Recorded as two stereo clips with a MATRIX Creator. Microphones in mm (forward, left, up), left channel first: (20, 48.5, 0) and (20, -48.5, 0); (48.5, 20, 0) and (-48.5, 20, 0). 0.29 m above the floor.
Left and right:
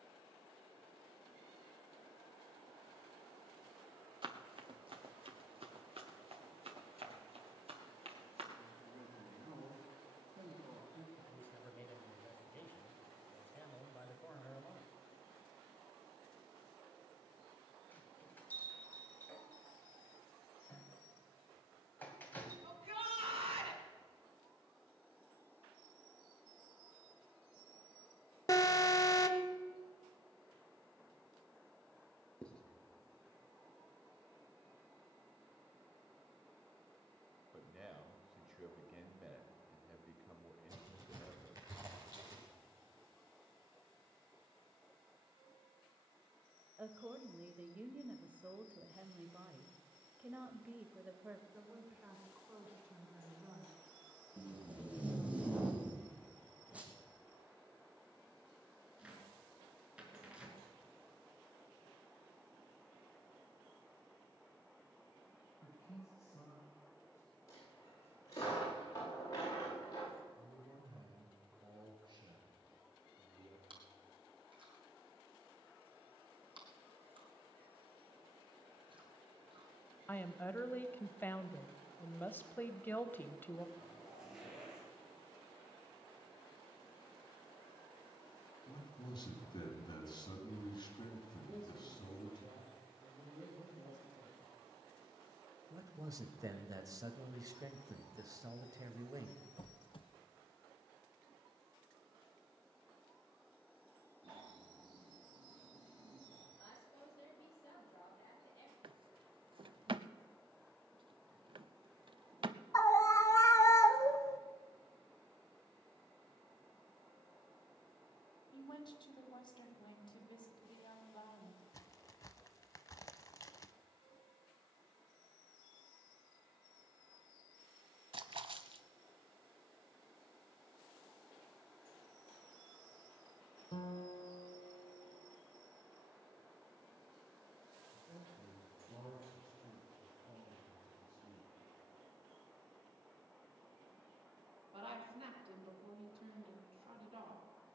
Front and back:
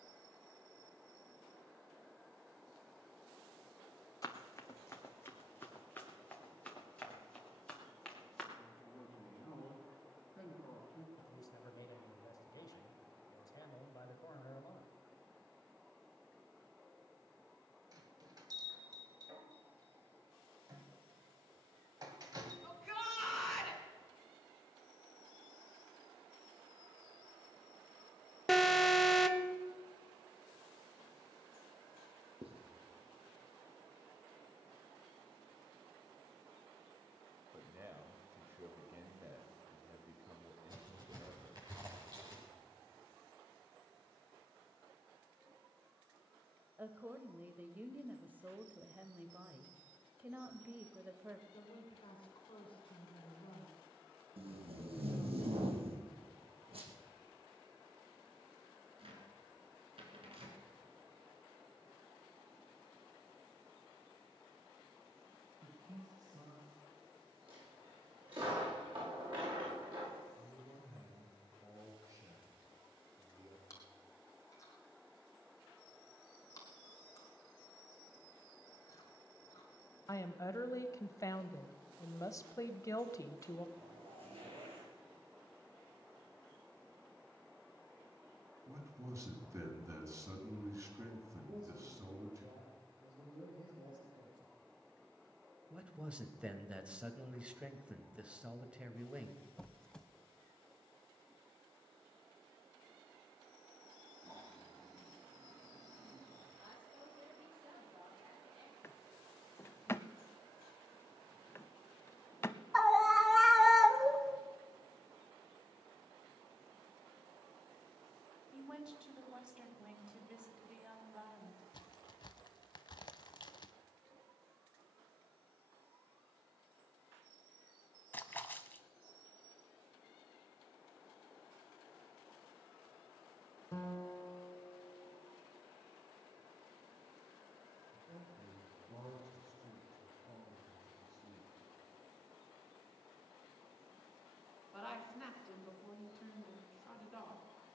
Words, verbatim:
Never made any investigation. It's handled by the coroner alone. Oh, God! But now, since you have again met and have become more intimate than ever, accordingly, the union of a soul to a heavenly body cannot be for the purpose of one passed close to another love. I am utterly confounded and must plead guilty to a What was it then that suddenly strengthened the soul to What was it then that suddenly strengthened this solitary link? I suppose there be some drawback to everything. He went to the western wing to visit the young Violet. Abruptly, forests and streets were falling into his view. But I snapped him before he turned and trotted off.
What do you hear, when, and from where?
4.2 s running footsteps: 55° right, 1.9 m; by 8.5 s 85° right, 4 m
8.6 s a man speaking: 90° right, 4.5 m
11.2 s a man speaking: 25° left, 2 m
17.9 s a bell: 155° left, 2 m
22.6 s a shout: 90° right, 4 m
28.5 s an alarm: 85° left, 0.9 m
32.4 s writing: 170° left, 2.5 m
37.5 s a man speaking: 165° right, 1.3 m
40.7 s a crack: 140° right, 6.5 m
46.8 s a woman speaking: 140° right, 1.0 m
51.5 s a woman speaking: 20° right, 3 m
54.4 s tape being pulled: 165° right, 2.5 m
59.0 s a cupboard door: 165° right, 3 m
65.6 s a man speaking: 140° left, 2.5 m
67.5 s a dropped coin: 145° left, 7.5 m
70.4 s a man speaking: 130° right, 5.5 m
73.7 s chewing: 55° right, 3 m
80.1 s a woman speaking: 30° left, 1.1 m
83.8 s a zipper: 170° right, 5 m
88.7 s a man speaking: 125° left, 3 m
91.5 s a man speaking: 145° right, 5 m
95.7 s a man speaking: 110° right, 1.4 m
99.6 s a squeak: 80° left, 0.7 m
104.2 s snoring: 130° right, 7 m
106.6 s a woman speaking: 150° left, 8 m
108.8 s a drawer: 60° right, 0.6 m
112.7 s a scream: 90° left, 1.1 m
118.5 s a woman speaking: 100° left, 2 m
121.7 s a crack: 35° left, 0.6 m
128.1 s a splash: 70° right, 0.8 m
133.7 s a guitar: 65° left, 1.5 m
137.9 s a man speaking: 155° right, 4.5 m
144.7 s a woman speaking: 90° right, 3.5 m